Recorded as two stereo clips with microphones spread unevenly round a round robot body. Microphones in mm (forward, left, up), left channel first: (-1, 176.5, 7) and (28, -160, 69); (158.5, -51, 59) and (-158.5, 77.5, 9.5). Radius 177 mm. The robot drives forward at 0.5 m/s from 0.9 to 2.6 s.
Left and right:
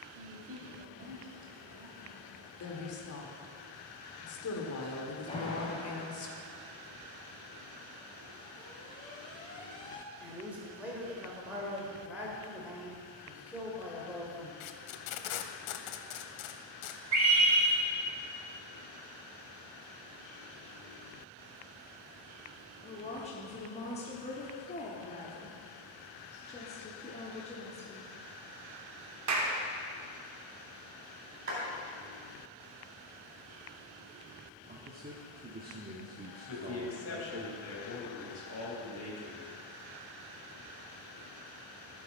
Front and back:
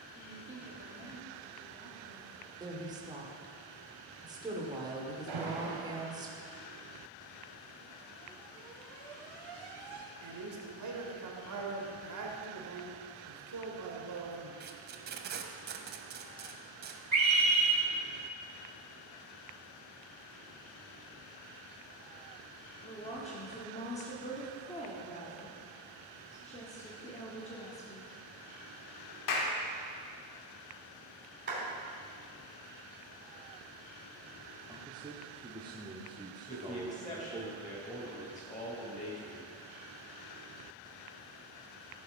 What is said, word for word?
There he stopped, stood a while with his brown hands. And instantly, the power back to the hand was killed by a ball from him. We're watching for the monster bird of prey, rather, suggested the elder Gillespie. To the smooth seats. With the exception of their organs, all the nature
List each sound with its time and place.
0.1 s a woman speaking: 120° right, 2.5 m; by 2.5 s 135° right, 3 m
2.6 s a woman speaking: 90° left, 1.9 m
5.3 s an alarm: 170° left, 2 m
10.2 s a man speaking: 175° right, 2 m
14.6 s tape being pulled: 95° left, 0.8 m
17.1 s a scream: 140° right, 3.5 m
22.8 s a woman speaking: 50° left, 1.4 m
29.3 s a clap: 45° right, 1.5 m
31.5 s a clap: 145° right, 3.5 m
34.7 s a man speaking: 145° right, 1.1 m
36.5 s a man speaking: 50° left, 3.5 m